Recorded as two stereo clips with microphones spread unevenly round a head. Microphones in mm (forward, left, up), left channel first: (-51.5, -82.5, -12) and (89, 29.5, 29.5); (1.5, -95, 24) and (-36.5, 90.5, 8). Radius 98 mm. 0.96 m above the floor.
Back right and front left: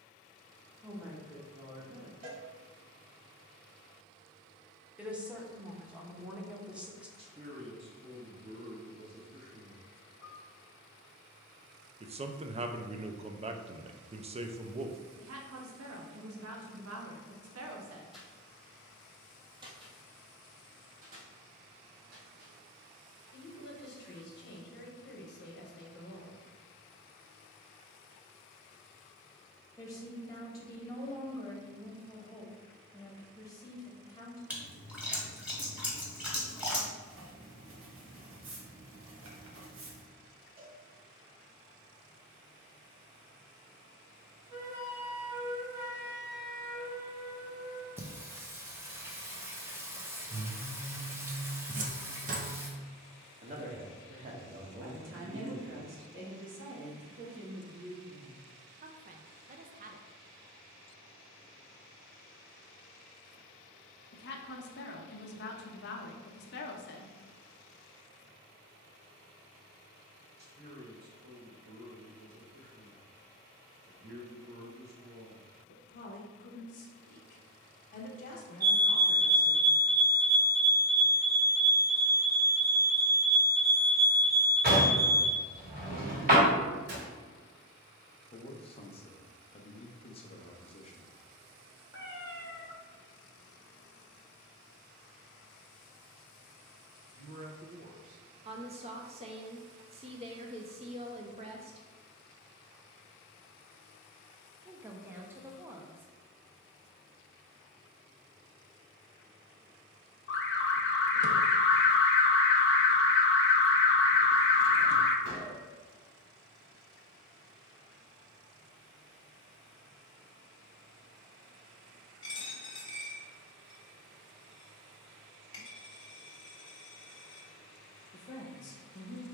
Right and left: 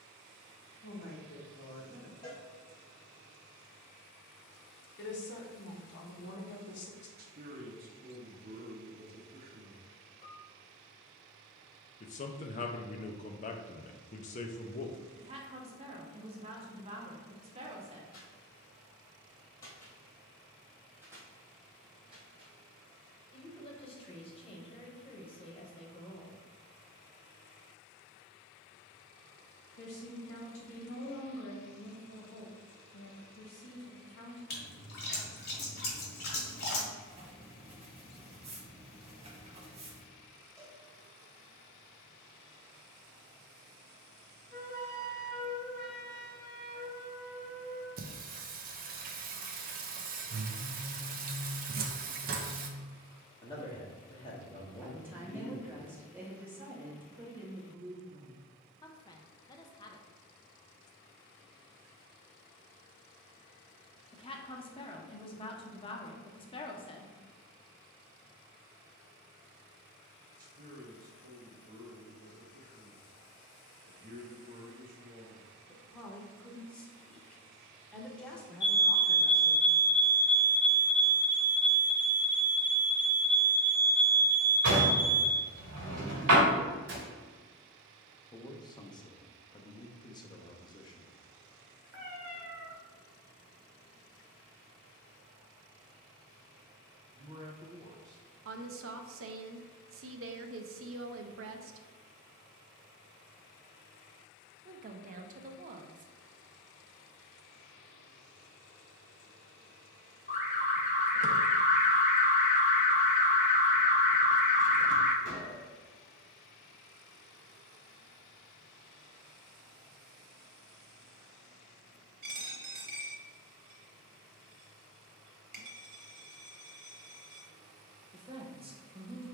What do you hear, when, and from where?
0.8 s a woman speaking: 55° right, 1.4 m; by 2.1 s 20° right, 1.6 m
2.2 s a cowbell: 10° right, 1.4 m
5.0 s a woman speaking: 50° right, 1.1 m
7.2 s a man speaking: 105° left, 1.0 m
10.2 s a piano: 145° right, 0.6 m
12.0 s a man speaking: 25° right, 0.6 m
15.2 s a woman speaking: 40° left, 1.1 m
18.1 s footsteps: 45° right, 1.7 m; by 22.5 s 40° left, 2.5 m
23.3 s a woman speaking: 140° right, 1.2 m
29.8 s a woman speaking: 60° right, 1.3 m
34.5 s a splash: 40° right, 1.5 m
37.0 s writing: 50° left, 1.0 m
40.6 s a cowbell: 5° left, 1.6 m
44.5 s a flute: 40° left, 1.9 m
48.0 s singing: 125° left, 0.6 m
51.7 s a cupboard door: 90° left, 0.5 m
53.4 s a man speaking: 10° right, 1.4 m
54.8 s a woman speaking: 25° left, 1.5 m
58.8 s a woman speaking: 10° right, 0.6 m
64.1 s a woman speaking: 145° right, 0.8 m
70.4 s a man speaking: 80° left, 1.3 m
75.7 s a woman speaking: 165° right, 0.9 m
78.6 s a fire alarm: 35° right, 1.3 m
84.6 s a drawer: 85° left, 1.7 m
86.9 s a gunshot: 65° left, 1.8 m
88.3 s a man speaking: 145° right, 0.7 m
91.9 s a cat meowing: 105° left, 1.4 m
97.1 s a man speaking: 55° left, 0.7 m
98.5 s a woman speaking: 105° left, 0.6 m
104.7 s a woman speaking: 125° left, 0.6 m
110.3 s an alarm: 130° right, 0.7 m
115.2 s a gunshot: 45° left, 2.0 m
122.2 s a dropped coin: 145° left, 1.0 m
128.1 s a woman speaking: 160° left, 1.0 m